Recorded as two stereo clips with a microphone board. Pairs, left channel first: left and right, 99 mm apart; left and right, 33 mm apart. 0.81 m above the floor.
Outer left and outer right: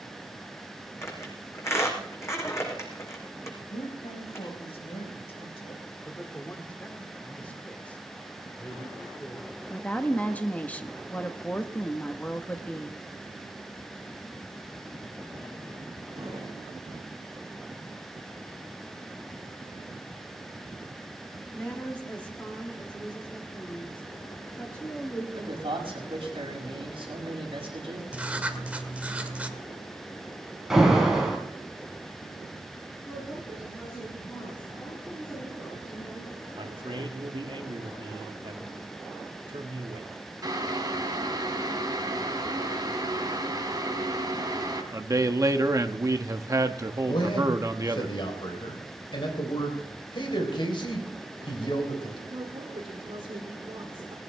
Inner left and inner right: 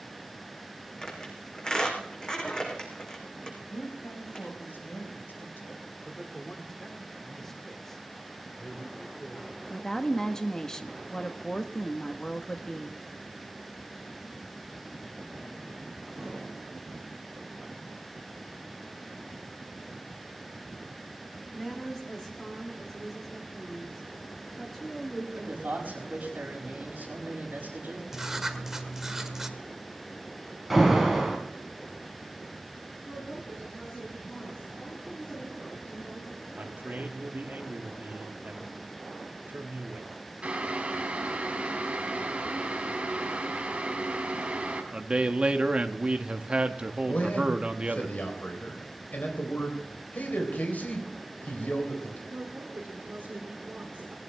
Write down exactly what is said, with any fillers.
Without imagination, what a poor thing my world would be. Manners as fine as musical tunes. Particularly in the thoughts of which there remains only the vestiges. Afraid will be angry with you on that. For you. A day later, and we'd have had to hold the herd on the other. The operator. And at the word, "Hey there, Casey," he yelled at the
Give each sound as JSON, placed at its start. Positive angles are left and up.
{"t": 1.0, "sound": "a squeak", "side_deg": 25, "distance_m": 4.5}
{"t": 3.7, "sound": "a woman speaking", "side_deg": 80, "distance_m": 5.0}
{"t": 6.0, "sound": "a man speaking", "side_deg": 15, "distance_m": 3.0}
{"t": 9.7, "sound": "a woman speaking", "side_deg": 15, "distance_m": 1.1}
{"t": 16.1, "sound": "a drawer", "side_deg": -30, "distance_m": 9.5}
{"t": 21.5, "sound": "a woman speaking", "side_deg": 20, "distance_m": 2.0}
{"t": 25.4, "sound": "a man speaking", "side_deg": -65, "distance_m": 6.0}
{"t": 28.1, "sound": "writing", "side_deg": -15, "distance_m": 1.7}
{"t": 30.7, "sound": "an alarm", "side_deg": -5, "distance_m": 5.0}
{"t": 33.0, "sound": "a woman speaking", "side_deg": 20, "distance_m": 8.0}
{"t": 36.6, "sound": "a man speaking", "side_deg": -60, "distance_m": 2.0}
{"t": 40.4, "sound": "boiling", "side_deg": -40, "distance_m": 3.5}
{"t": 44.9, "sound": "a man speaking", "side_deg": -35, "distance_m": 1.0}
{"t": 47.1, "sound": "a man speaking", "side_deg": 60, "distance_m": 3.5}
{"t": 52.3, "sound": "a woman speaking", "side_deg": -70, "distance_m": 2.5}